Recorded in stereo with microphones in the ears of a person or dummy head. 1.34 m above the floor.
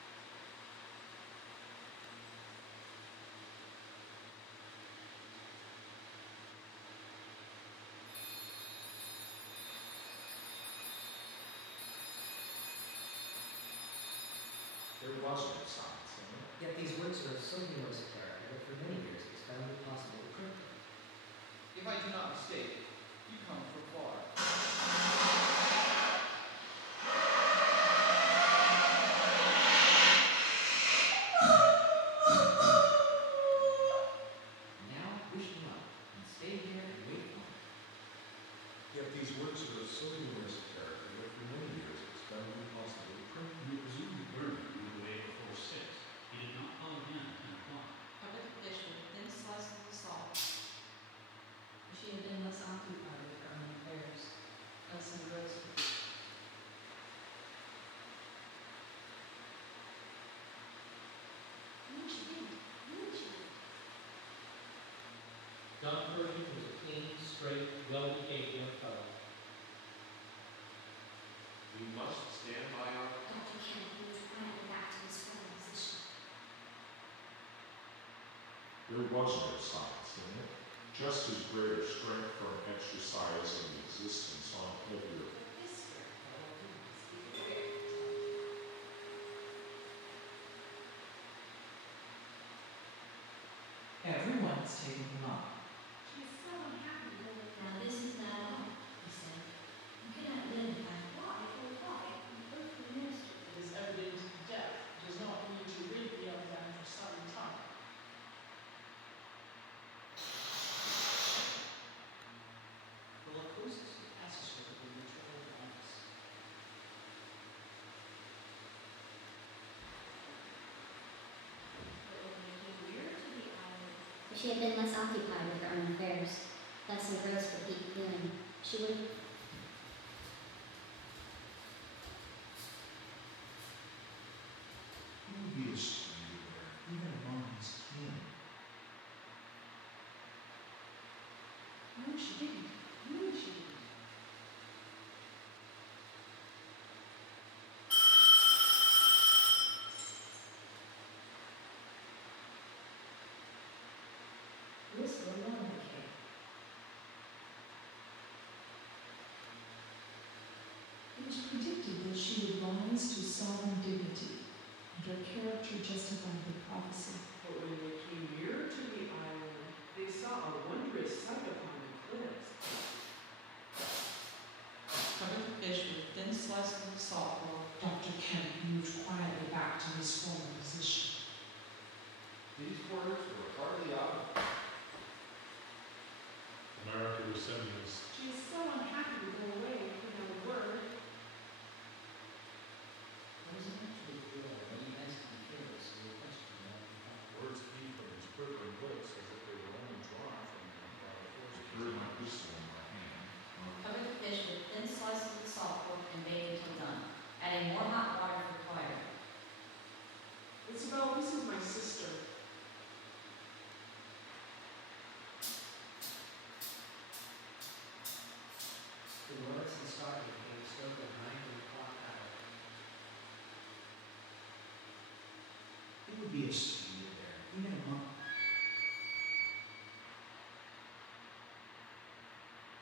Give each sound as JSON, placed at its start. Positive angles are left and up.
{"t": 8.1, "sound": "a bell", "side_deg": 55, "distance_m": 0.7}
{"t": 15.0, "sound": "a man speaking", "side_deg": 50, "distance_m": 0.6}
{"t": 16.6, "sound": "a man speaking", "side_deg": 40, "distance_m": 0.5}
{"t": 21.8, "sound": "a man speaking", "side_deg": -15, "distance_m": 0.5}
{"t": 24.4, "sound": "sawing", "side_deg": 30, "distance_m": 0.9}
{"t": 31.1, "sound": "crying", "side_deg": -30, "distance_m": 0.8}
{"t": 34.8, "sound": "a man speaking", "side_deg": 55, "distance_m": 0.7}
{"t": 38.9, "sound": "a man speaking", "side_deg": 65, "distance_m": 0.5}
{"t": 43.6, "sound": "a man speaking", "side_deg": 60, "distance_m": 1.2}
{"t": 48.2, "sound": "a woman speaking", "side_deg": 15, "distance_m": 0.6}
{"t": 50.3, "sound": "a camera shutter", "side_deg": -10, "distance_m": 1.1}
{"t": 51.9, "sound": "a woman speaking", "side_deg": -35, "distance_m": 0.8}
{"t": 55.8, "sound": "a snare drum", "side_deg": 10, "distance_m": 1.0}
{"t": 61.9, "sound": "a woman speaking", "side_deg": -30, "distance_m": 0.6}
{"t": 65.8, "sound": "a man speaking", "side_deg": 65, "distance_m": 1.0}
{"t": 71.7, "sound": "a man speaking", "side_deg": -5, "distance_m": 0.8}
{"t": 73.3, "sound": "a woman speaking", "side_deg": 40, "distance_m": 0.9}
{"t": 78.9, "sound": "a man speaking", "side_deg": 45, "distance_m": 1.2}
{"t": 85.3, "sound": "a woman speaking", "side_deg": -85, "distance_m": 0.5}
{"t": 87.3, "sound": "a clink", "side_deg": -15, "distance_m": 1.1}
{"t": 94.0, "sound": "a woman speaking", "side_deg": 45, "distance_m": 1.1}
{"t": 96.0, "sound": "a woman speaking", "side_deg": 70, "distance_m": 1.3}
{"t": 97.5, "sound": "a woman speaking", "side_deg": 35, "distance_m": 1.2}
{"t": 101.1, "sound": "a woman speaking", "side_deg": 5, "distance_m": 0.6}
{"t": 103.4, "sound": "a woman speaking", "side_deg": 20, "distance_m": 1.2}
{"t": 110.1, "sound": "a whoosh", "side_deg": 25, "distance_m": 1.0}
{"t": 113.2, "sound": "a man speaking", "side_deg": 55, "distance_m": 0.9}
{"t": 119.8, "sound": "writing", "side_deg": 5, "distance_m": 1.5}
{"t": 122.1, "sound": "a woman speaking", "side_deg": 25, "distance_m": 0.7}
{"t": 124.3, "sound": "a woman speaking", "side_deg": -30, "distance_m": 0.6}
{"t": 129.1, "sound": "writing", "side_deg": -30, "distance_m": 1.1}
{"t": 135.3, "sound": "a man speaking", "side_deg": 20, "distance_m": 0.6}
{"t": 141.9, "sound": "a woman speaking", "side_deg": -20, "distance_m": 1.0}
{"t": 147.9, "sound": "a phone ringing", "side_deg": 10, "distance_m": 0.6}
{"t": 149.9, "sound": "keys jangling", "side_deg": 60, "distance_m": 0.9}
{"t": 154.9, "sound": "a woman speaking", "side_deg": -30, "distance_m": 1.3}
{"t": 161.2, "sound": "a woman speaking", "side_deg": 25, "distance_m": 1.5}
{"t": 167.4, "sound": "a woman speaking", "side_deg": -55, "distance_m": 1.0}
{"t": 172.6, "sound": "footsteps", "side_deg": 20, "distance_m": 1.4}
{"t": 175.2, "sound": "a woman speaking", "side_deg": -35, "distance_m": 0.5}
{"t": 177.8, "sound": "a woman speaking", "side_deg": 5, "distance_m": 1.4}
{"t": 182.6, "sound": "a man speaking", "side_deg": 5, "distance_m": 1.5}
{"t": 184.3, "sound": "a door slam", "side_deg": -50, "distance_m": 0.5}
{"t": 186.8, "sound": "a man speaking", "side_deg": -35, "distance_m": 0.6}
{"t": 188.1, "sound": "a woman speaking", "side_deg": -35, "distance_m": 1.0}
{"t": 193.4, "sound": "a man speaking", "side_deg": -35, "distance_m": 1.1}
{"t": 197.3, "sound": "a man speaking", "side_deg": -85, "distance_m": 0.6}
{"t": 201.5, "sound": "a man speaking", "side_deg": 30, "distance_m": 1.0}
{"t": 203.8, "sound": "a woman speaking", "side_deg": 35, "distance_m": 1.0}
{"t": 210.7, "sound": "a woman speaking", "side_deg": 15, "distance_m": 1.2}
{"t": 215.4, "sound": "a dropped coin", "side_deg": 45, "distance_m": 0.9}
{"t": 219.3, "sound": "a man speaking", "side_deg": -35, "distance_m": 0.9}
{"t": 226.1, "sound": "a man speaking", "side_deg": -35, "distance_m": 0.7}
{"t": 228.1, "sound": "a flute", "side_deg": 10, "distance_m": 1.9}